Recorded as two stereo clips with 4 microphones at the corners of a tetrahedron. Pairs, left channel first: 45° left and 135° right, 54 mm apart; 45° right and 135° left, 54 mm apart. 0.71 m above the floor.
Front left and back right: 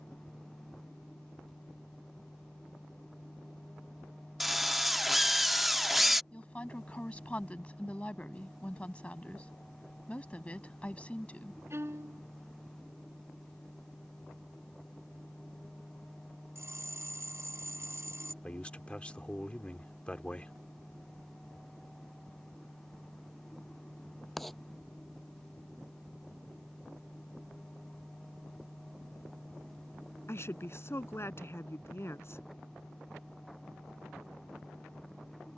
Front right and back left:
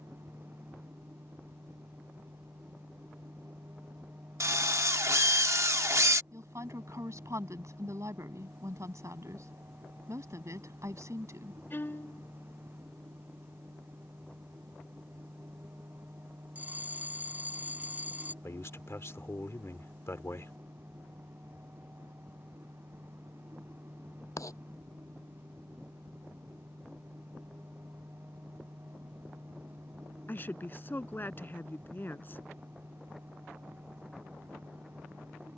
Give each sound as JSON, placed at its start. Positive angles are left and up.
{"t": 4.4, "sound": "a drill", "azimuth_deg": 140}
{"t": 6.3, "sound": "a woman speaking", "azimuth_deg": 110}
{"t": 11.7, "sound": "a violin", "azimuth_deg": -95}
{"t": 16.6, "sound": "a bell", "azimuth_deg": -170}
{"t": 18.4, "sound": "a man speaking", "azimuth_deg": -20}
{"t": 24.4, "sound": "writing", "azimuth_deg": -40}
{"t": 30.3, "sound": "a woman speaking", "azimuth_deg": 5}